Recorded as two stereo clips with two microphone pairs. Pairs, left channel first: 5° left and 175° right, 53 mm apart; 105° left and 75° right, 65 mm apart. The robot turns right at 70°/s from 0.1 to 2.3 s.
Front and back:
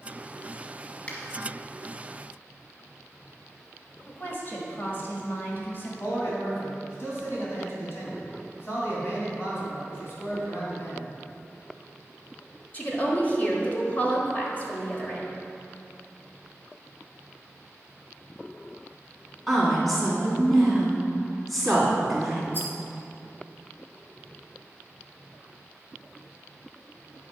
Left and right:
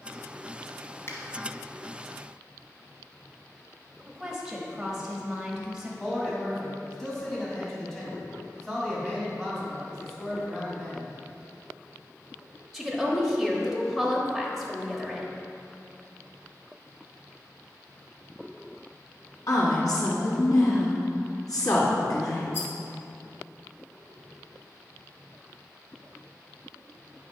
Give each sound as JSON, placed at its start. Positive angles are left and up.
{"t": 1.1, "sound": "a finger snap", "azimuth_deg": 60, "distance_m": 2.0}
{"t": 4.1, "sound": "a woman speaking", "azimuth_deg": 5, "distance_m": 1.8}
{"t": 6.0, "sound": "a man speaking", "azimuth_deg": 25, "distance_m": 2.5}
{"t": 12.7, "sound": "a woman speaking", "azimuth_deg": 15, "distance_m": 1.3}
{"t": 19.5, "sound": "a woman speaking", "azimuth_deg": 90, "distance_m": 2.5}
{"t": 22.5, "sound": "a rattle", "azimuth_deg": 145, "distance_m": 2.0}